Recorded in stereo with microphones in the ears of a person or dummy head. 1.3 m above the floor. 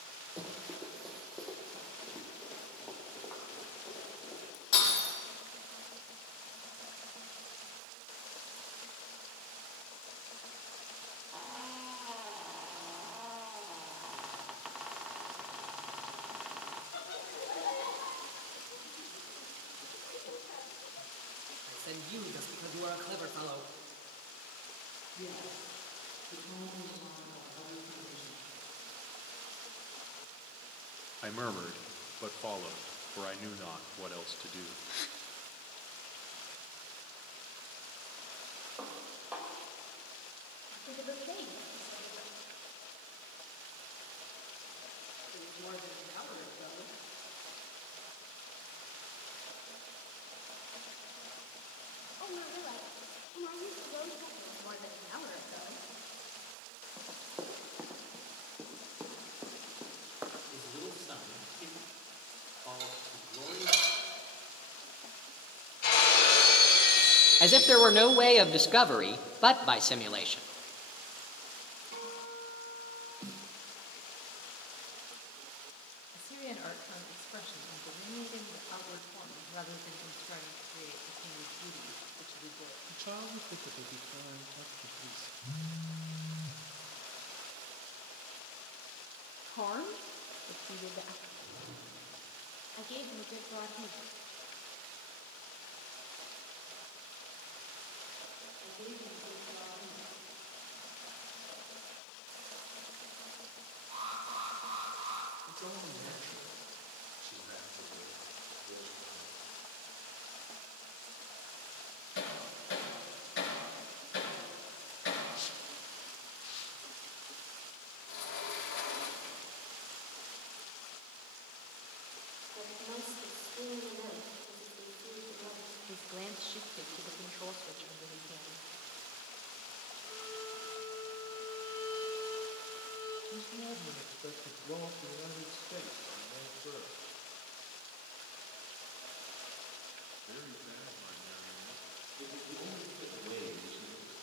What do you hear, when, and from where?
0.4 s running footsteps: 5° right (ahead or behind), 3 m; by 4.6 s 20° left (ahead or behind), 7 m
4.7 s breaking glass: 35° left (ahead or behind), 7.5 m
11.3 s a squeak: centre (ahead or behind), 1.2 m
16.9 s laughter: 60° left (ahead or behind), 1.0 m
21.7 s a man speaking: 90° right, 1.6 m
25.1 s a woman speaking: 50° left (ahead or behind), 7.5 m
31.2 s a man speaking: 10° left (ahead or behind), 0.9 m
34.9 s a gasp: 65° left (ahead or behind), 0.6 m
38.8 s dishes clattering: 5° right (ahead or behind), 3.5 m
40.7 s a woman speaking: 65° left (ahead or behind), 3.5 m
45.3 s a woman speaking: 60° left (ahead or behind), 4 m
52.2 s a woman speaking: 40° left (ahead or behind), 1.5 m
54.4 s a woman speaking: 75° left (ahead or behind), 2.5 m
57.0 s running footsteps: 5° right (ahead or behind), 4 m; by 60.4 s 10° right (ahead or behind), 2.0 m
60.5 s a man speaking: centre (ahead or behind), 3.5 m
62.8 s dishes clattering: 55° right (ahead or behind), 4.5 m
65.8 s breaking glass: 60° left (ahead or behind), 8 m
67.4 s a man speaking: 5° left (ahead or behind), 0.7 m
71.9 s a guitar: 85° right, 5 m
73.2 s a snare drum: 20° right (ahead or behind), 0.6 m
76.1 s a woman speaking: 45° left (ahead or behind), 1.5 m
82.9 s a man speaking: 50° right (ahead or behind), 0.9 m
85.4 s a phone buzzing: 30° left (ahead or behind), 0.7 m
89.5 s a woman speaking: 55° left (ahead or behind), 0.6 m
91.3 s a whoosh: 75° right (ahead or behind), 2 m
92.8 s a woman speaking: 40° left (ahead or behind), 1.5 m
98.6 s a woman speaking: 45° right (ahead or behind), 5 m
103.9 s an alarm: 35° right (ahead or behind), 8 m
105.5 s a man speaking: 85° right, 4 m
112.2 s hammering: 80° left, 6 m
115.3 s a whoosh: 70° left (ahead or behind), 1.3 m
118.1 s a sliding door: 65° left (ahead or behind), 1.4 m
122.5 s a woman speaking: 20° right (ahead or behind), 5 m
125.9 s a woman speaking: 5° right (ahead or behind), 1.8 m
130.1 s a violin: 20° left (ahead or behind), 1.6 m
133.3 s a man speaking: 40° left (ahead or behind), 1.4 m
140.2 s a man speaking: 80° right, 1.7 m
142.2 s a man speaking: 35° right (ahead or behind), 7.5 m